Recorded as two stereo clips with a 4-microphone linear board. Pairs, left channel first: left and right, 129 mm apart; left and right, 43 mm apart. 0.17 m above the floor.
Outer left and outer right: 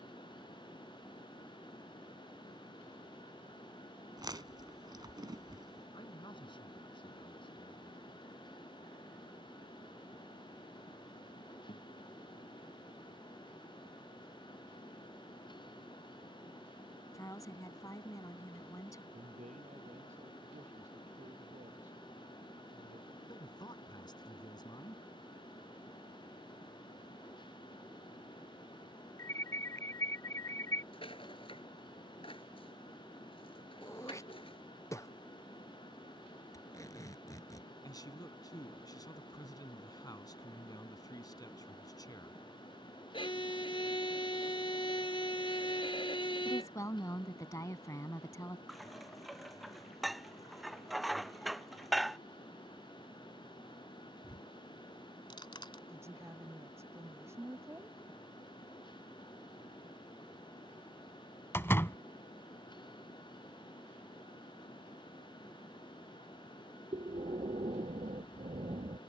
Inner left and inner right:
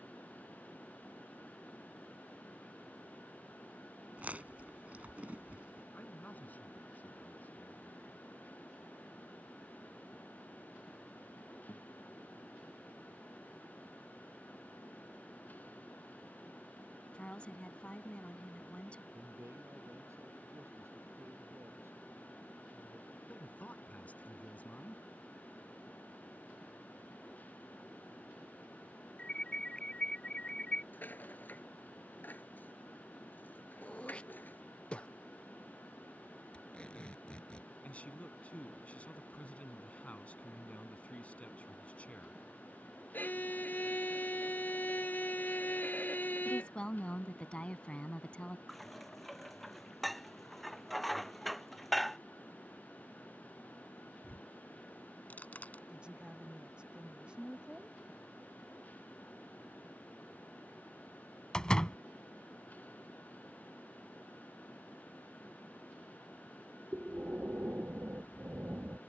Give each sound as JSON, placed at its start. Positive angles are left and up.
{"t": 4.2, "sound": "chewing", "side_deg": -35}
{"t": 5.9, "sound": "a man speaking", "side_deg": 40}
{"t": 11.7, "sound": "a guitar", "side_deg": 50}
{"t": 17.1, "sound": "a woman speaking", "side_deg": 30}
{"t": 19.1, "sound": "a man speaking", "side_deg": -75}
{"t": 23.3, "sound": "a man speaking", "side_deg": 35}
{"t": 29.2, "sound": "an alarm", "side_deg": 25}
{"t": 30.9, "sound": "a rattle", "side_deg": 50}
{"t": 33.8, "sound": "throat clearing", "side_deg": 25}
{"t": 36.5, "sound": "tape being pulled", "side_deg": 25}
{"t": 37.8, "sound": "a man speaking", "side_deg": 35}
{"t": 43.1, "sound": "a violin", "side_deg": 45}
{"t": 46.5, "sound": "a woman speaking", "side_deg": 25}
{"t": 48.7, "sound": "dishes clattering", "side_deg": 0}
{"t": 54.2, "sound": "ticking", "side_deg": 40}
{"t": 55.9, "sound": "a woman speaking", "side_deg": -20}
{"t": 61.5, "sound": "a door slam", "side_deg": 20}
{"t": 66.9, "sound": "breathing", "side_deg": -60}